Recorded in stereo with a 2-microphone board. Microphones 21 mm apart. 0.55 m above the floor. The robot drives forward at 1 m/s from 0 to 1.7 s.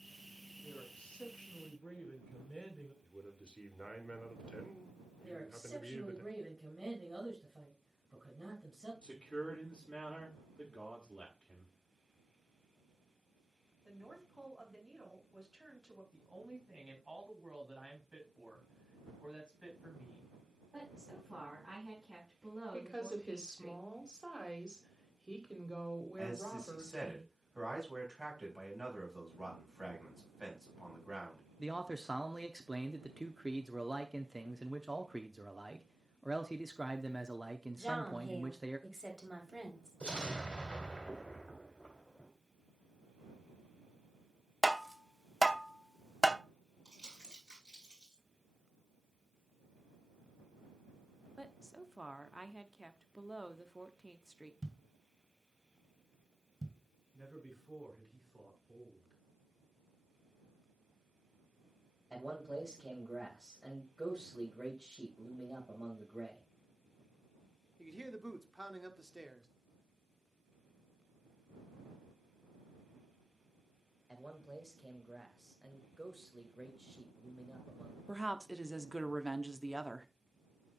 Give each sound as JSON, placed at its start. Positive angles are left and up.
{"t": 0.6, "sound": "a man speaking", "side_deg": 55, "distance_m": 2.0}
{"t": 3.0, "sound": "a man speaking", "side_deg": 60, "distance_m": 1.5}
{"t": 5.2, "sound": "a man speaking", "side_deg": -10, "distance_m": 4.5}
{"t": 9.0, "sound": "a man speaking", "side_deg": 45, "distance_m": 1.9}
{"t": 13.8, "sound": "a woman speaking", "side_deg": -15, "distance_m": 4.0}
{"t": 16.1, "sound": "a man speaking", "side_deg": -55, "distance_m": 4.0}
{"t": 20.7, "sound": "a woman speaking", "side_deg": -45, "distance_m": 5.0}
{"t": 22.7, "sound": "a woman speaking", "side_deg": 45, "distance_m": 1.7}
{"t": 26.2, "sound": "a man speaking", "side_deg": -30, "distance_m": 4.5}
{"t": 31.6, "sound": "a man speaking", "side_deg": 20, "distance_m": 0.7}
{"t": 37.8, "sound": "a woman speaking", "side_deg": -15, "distance_m": 3.5}
{"t": 40.0, "sound": "an explosion", "side_deg": 55, "distance_m": 2.0}
{"t": 44.6, "sound": "tapping", "side_deg": 5, "distance_m": 0.8}
{"t": 46.9, "sound": "crumpling", "side_deg": -40, "distance_m": 6.5}
{"t": 51.4, "sound": "a woman speaking", "side_deg": 20, "distance_m": 0.7}
{"t": 54.6, "sound": "a thud", "side_deg": -15, "distance_m": 1.4}
{"t": 57.1, "sound": "a man speaking", "side_deg": -10, "distance_m": 4.0}
{"t": 62.1, "sound": "a man speaking", "side_deg": 20, "distance_m": 2.5}
{"t": 67.8, "sound": "a man speaking", "side_deg": -5, "distance_m": 1.0}
{"t": 74.1, "sound": "a man speaking", "side_deg": -20, "distance_m": 1.9}
{"t": 78.1, "sound": "a woman speaking", "side_deg": 0, "distance_m": 0.7}